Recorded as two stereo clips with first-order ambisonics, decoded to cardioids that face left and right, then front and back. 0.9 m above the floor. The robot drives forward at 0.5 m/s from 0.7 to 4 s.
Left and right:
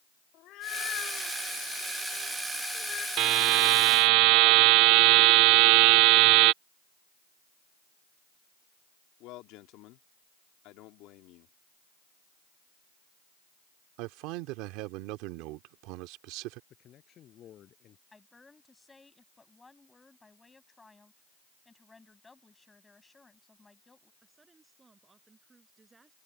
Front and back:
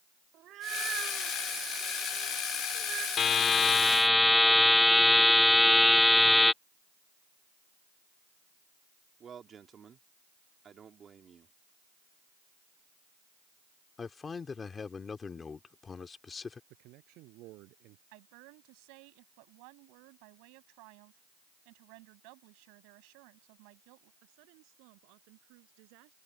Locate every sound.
0.3 s a cat meowing: 130° left; by 3.1 s 140° left
3.2 s a buzzer: 60° right; by 6.5 s 85° right
9.2 s a man speaking: 115° left
14.0 s a man speaking: 70° right
16.7 s a man speaking: 145° left
18.1 s a woman speaking: 170° left
24.2 s a woman speaking: 165° right